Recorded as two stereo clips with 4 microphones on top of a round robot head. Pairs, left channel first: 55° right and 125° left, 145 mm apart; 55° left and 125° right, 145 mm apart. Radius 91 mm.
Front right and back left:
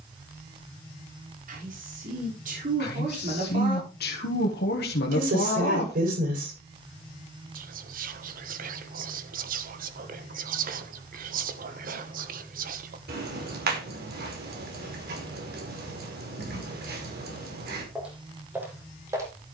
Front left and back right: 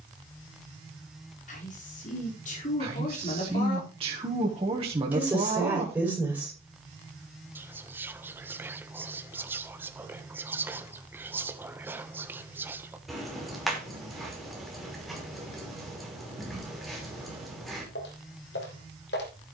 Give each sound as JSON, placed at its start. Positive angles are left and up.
{"t": 1.5, "sound": "a man speaking", "azimuth_deg": 90, "distance_m": 5.5}
{"t": 2.8, "sound": "a man speaking", "azimuth_deg": -70, "distance_m": 1.6}
{"t": 5.1, "sound": "a woman speaking", "azimuth_deg": 155, "distance_m": 9.0}
{"t": 7.5, "sound": "whispering", "azimuth_deg": 160, "distance_m": 1.4}
{"t": 13.1, "sound": "ticking", "azimuth_deg": 145, "distance_m": 5.5}
{"t": 17.9, "sound": "footsteps", "azimuth_deg": 40, "distance_m": 3.5}